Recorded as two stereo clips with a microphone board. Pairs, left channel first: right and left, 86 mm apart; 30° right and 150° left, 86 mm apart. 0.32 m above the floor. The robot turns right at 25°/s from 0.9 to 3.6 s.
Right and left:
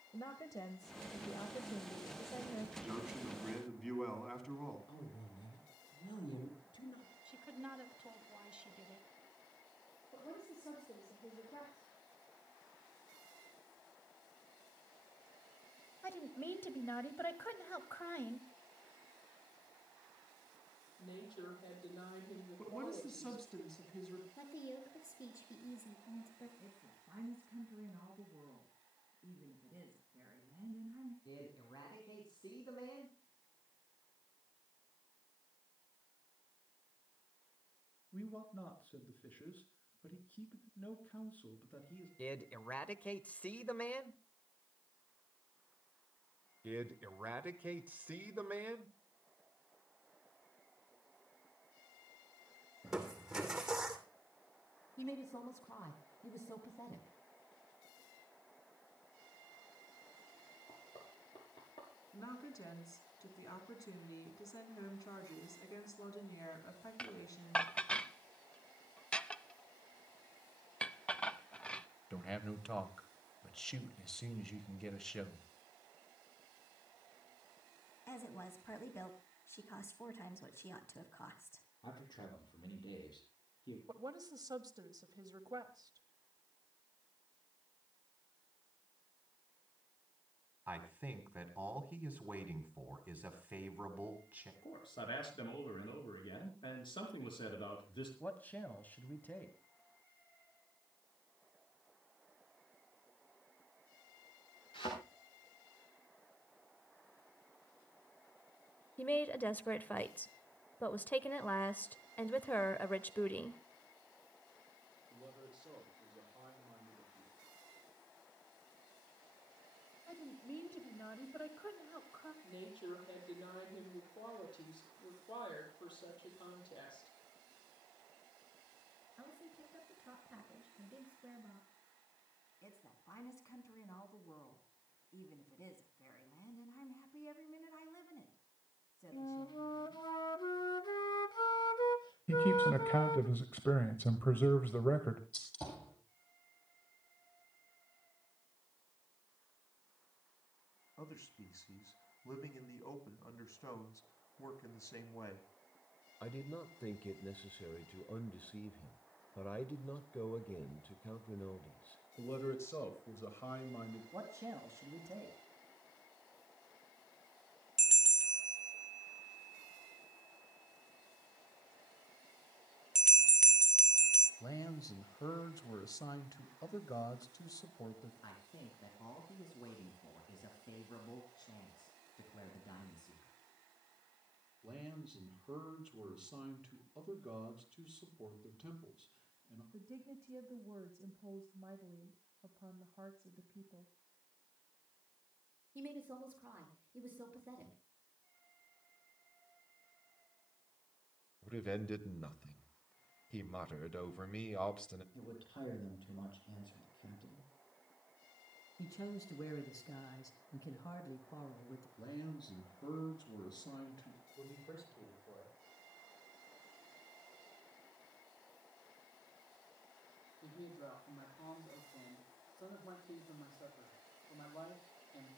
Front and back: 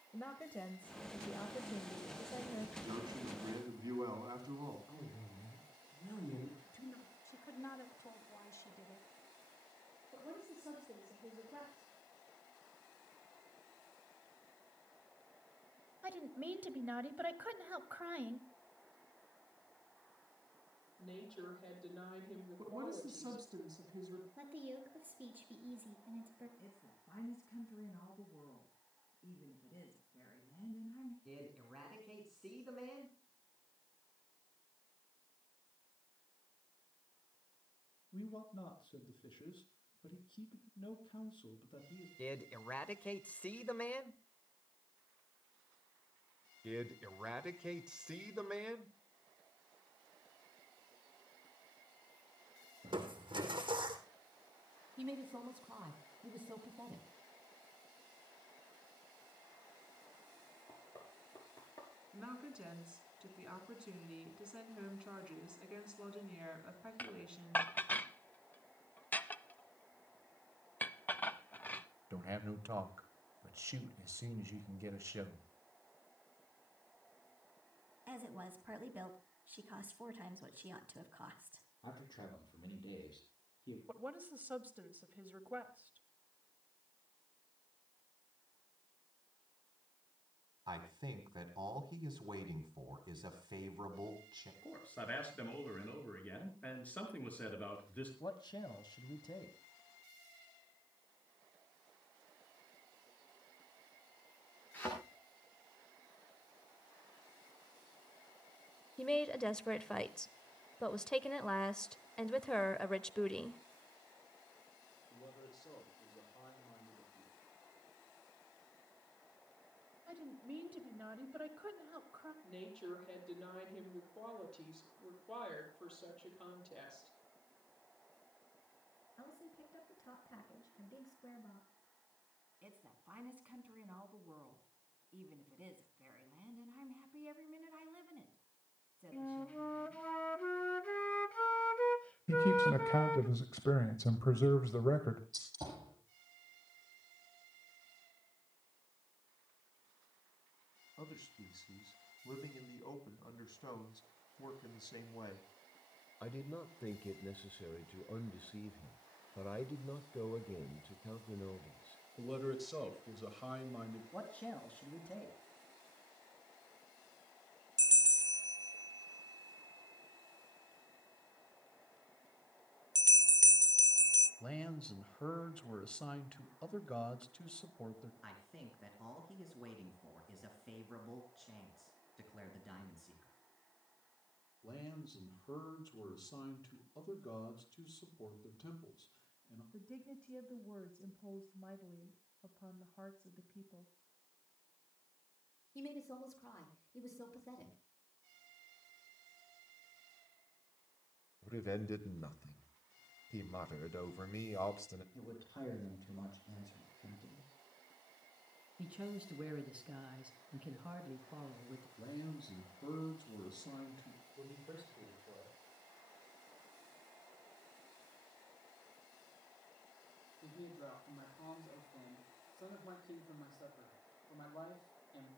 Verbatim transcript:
Malcontents with the opportunity to send her. Now she was granted Buell after all. Oh, Lillian, do not. She could not have told why she did it. But what is the substance of his request? I didn't mean to be naughty, but I couldn't help crying. Nature had denied him the But what is the substance of his request? Let the yoke of speech be easy and its birth. It's the finest country in all the world, even if it is fairyland, and I'm... Did Eradicate see the man? We wot not, said the fishers, but he keepeth no counsel but that he is... Did Eradicate see the man? Did Eradicate see the man? He made us almost cry. He was so pathetic. Malcontents took the opportunity to send home charges against Laudonnière of peculation. Don't have no talk, but shoot as soon as you can get a show. As it was, partly built, she cost four times what she ought to have cost. After traveling for many days, he... But what is the substance of his request? I think that all he is waiting for is a favorable chance. Of course, I've asked him over and over again, and something was said about this. What channel should we take? He made a desperate fight, but was taken at last, and with her a rich booty. The letter itself is a high-minded appeal. I didn't mean to be naughty, but I couldn't help crying. Nature had denied him the qualities required for such a contest. Elsie picked up the top package, a big square box. It's the finest country in all the world, even if it is fairyland, and I'm happy every minute I live in it. He keeps an account of his experience and preserves the record. Other species, living in the open under stones, work in the same way. I did not think it necessary to undeceive him, but I did not go again to Count Rinaldi's. The letter itself was a high-minded... What channel should we take? Lands and herds were assigned to other gods to support the... I think that all he is waiting for is a favorable chance, declared the Diamond Seeker. Lands and herds were assigned to other gods to support their temples, and... The dignity of the words imposed mightily upon the hearts of the people. He made us almost cry. He was so pathetic. Would have ended nothing. He muttered over me, obstinate. It would tire them too much, answered the captain. He chose to wear a disguise and can hardly follow with it. Lambs and herds were assigned to what he persecuted for it. Give me a draught from my palms, O friend, son of my king, for my supper, for my life and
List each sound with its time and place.
0.1 s a woman speaking: 90° right, 1.1 m; by 2.7 s 45° right, 1.1 m
2.8 s a man speaking: 160° left, 3 m; by 4.8 s 175° right, 3 m
4.9 s a woman speaking: 95° right, 5 m
7.2 s a woman speaking: 15° left, 1.9 m
10.1 s a woman speaking: 135° right, 6 m
16.0 s a woman speaking: 145° right, 1.4 m
21.0 s a woman speaking: 115° right, 10 m
22.6 s a woman speaking: 170° right, 5 m
24.4 s a woman speaking: 140° right, 5 m
26.6 s a woman speaking: 25° left, 4 m
31.2 s a man speaking: 120° right, 4.5 m
38.1 s a man speaking: 20° right, 4 m
42.2 s a man speaking: 60° right, 0.9 m
46.6 s a man speaking: 90° left, 0.9 m
52.8 s crushing: 170° left, 2.5 m
55.0 s a woman speaking: 145° right, 2.5 m
60.7 s knocking: 75° right, 5 m
62.1 s a woman speaking: 130° right, 4 m
67.0 s dishes clattering: 40° right, 0.6 m
72.1 s a man speaking: 175° right, 1.6 m
78.1 s a woman speaking: 145° right, 2.5 m
81.8 s a man speaking: 60° right, 6.5 m
83.9 s a woman speaking: 85° left, 1.7 m
90.7 s a man speaking: 155° left, 2 m
94.6 s a man speaking: 100° right, 4.5 m
98.2 s a man speaking: 25° right, 1.6 m
104.7 s a thud: 100° right, 7.5 m
109.0 s a woman speaking: 95° right, 0.9 m
115.1 s a man speaking: 15° left, 8.5 m
120.1 s a woman speaking: 145° right, 2.0 m
122.4 s a woman speaking: 110° right, 7.5 m
129.2 s a woman speaking: 15° left, 4 m
132.6 s a woman speaking: 140° right, 3.5 m
139.1 s a flute: 105° right, 0.6 m
142.3 s a man speaking: 40° right, 1.2 m
145.3 s a gunshot: 165° right, 8 m
151.0 s a man speaking: 45° right, 2.5 m
156.2 s a man speaking: 60° right, 1.0 m
162.2 s a man speaking: 120° right, 1.8 m
164.1 s a man speaking: 40° left, 2.5 m
167.8 s a bell: 170° left, 0.8 m
174.4 s a man speaking: 105° right, 1.4 m
178.2 s a man speaking: 120° right, 4 m
184.6 s a man speaking: 10° left, 7 m
189.7 s a woman speaking: 45° left, 2 m
195.8 s a woman speaking: 20° left, 6 m
201.4 s a man speaking: 20° right, 1.4 m
205.1 s a man speaking: 80° right, 7.5 m
208.8 s a man speaking: 135° right, 3 m
212.0 s a man speaking: 60° right, 4.5 m
214.4 s a man speaking: 140° right, 9 m
220.4 s a man speaking: 60° right, 9 m